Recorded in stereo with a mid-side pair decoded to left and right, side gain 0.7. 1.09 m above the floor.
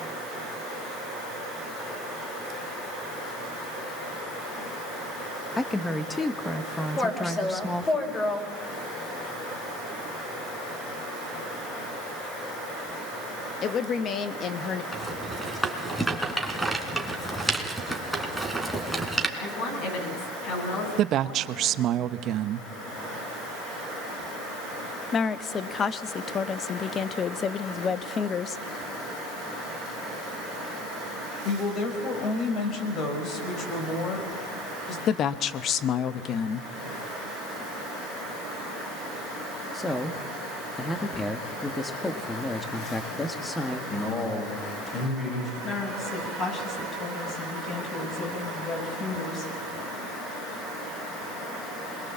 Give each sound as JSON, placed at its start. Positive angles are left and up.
{"t": 5.6, "sound": "a woman speaking", "azimuth_deg": 10, "distance_m": 1.5}
{"t": 7.0, "sound": "a woman speaking", "azimuth_deg": 25, "distance_m": 5.5}
{"t": 13.6, "sound": "a woman speaking", "azimuth_deg": 40, "distance_m": 1.4}
{"t": 14.9, "sound": "a rattle", "azimuth_deg": -5, "distance_m": 2.5}
{"t": 19.4, "sound": "a woman speaking", "azimuth_deg": 60, "distance_m": 9.5}
{"t": 21.0, "sound": "a woman speaking", "azimuth_deg": -50, "distance_m": 1.1}
{"t": 25.1, "sound": "a woman speaking", "azimuth_deg": 35, "distance_m": 1.1}
{"t": 31.4, "sound": "a woman speaking", "azimuth_deg": 45, "distance_m": 6.0}
{"t": 35.1, "sound": "a woman speaking", "azimuth_deg": 45, "distance_m": 1.1}
{"t": 39.7, "sound": "a man speaking", "azimuth_deg": 15, "distance_m": 1.7}
{"t": 43.9, "sound": "a man speaking", "azimuth_deg": 30, "distance_m": 5.5}
{"t": 45.6, "sound": "a woman speaking", "azimuth_deg": 45, "distance_m": 8.0}